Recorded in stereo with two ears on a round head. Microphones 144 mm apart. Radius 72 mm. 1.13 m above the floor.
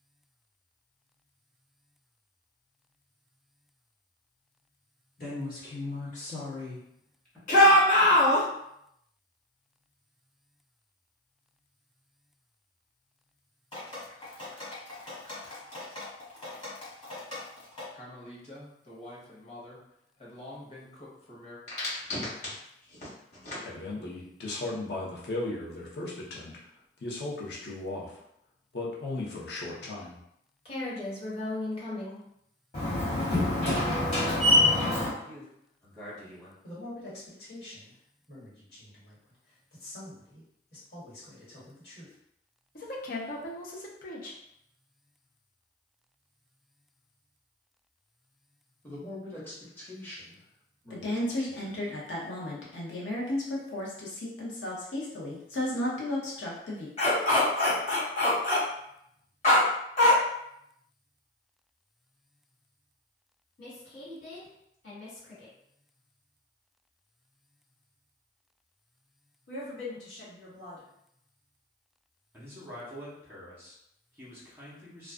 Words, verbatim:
Then was King Mark sorry. Come out! Carmelita, the wife and mother, had long been cook for Mary. Evidently, disheartened by the failure of their first attempt, the assaulters drew off, but only for a short time. Carriages were going and coming. Guard duty one. With a morbid expectation, murmured Eugene to Lightwood, that somebody is always going to tell them the truth. Isn't the camp out by Moses' Bridge? With a morbid expectation. The dancers entered at that moment, and the Americans were forced to seat themselves hastily so as not to obstruct the view. Miss Katie did, and Miss Cricket. We are forbidden to shed your blood. On his arrival at Paris, he was kindly received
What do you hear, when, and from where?
5.2 s a woman speaking: 65° left (ahead or behind), 1.3 m; by 7.4 s 5° left (ahead or behind), 0.9 m
7.5 s a shout: 50° left (ahead or behind), 1.1 m
13.7 s dripping: 30° left (ahead or behind), 1.4 m
17.9 s a man speaking: 40° left (ahead or behind), 0.9 m
21.7 s a crack: 45° left (ahead or behind), 1.3 m
23.6 s a man speaking: 70° left (ahead or behind), 0.7 m
30.6 s a woman speaking: 35° left (ahead or behind), 0.9 m
32.7 s a door slam: 45° left (ahead or behind), 1.3 m
35.2 s a man speaking: 5° left (ahead or behind), 1.1 m
36.6 s a man speaking: 70° left (ahead or behind), 1.6 m
42.8 s a woman speaking: 60° left (ahead or behind), 0.6 m
48.8 s a man speaking: 15° left (ahead or behind), 1.0 m
50.9 s a woman speaking: 80° left, 0.9 m
57.0 s a dog barking: 40° left (ahead or behind), 1.2 m
63.6 s a woman speaking: 80° left, 1.8 m
69.5 s a woman speaking: 80° left, 1.4 m
72.3 s a man speaking: 15° right (ahead or behind), 0.8 m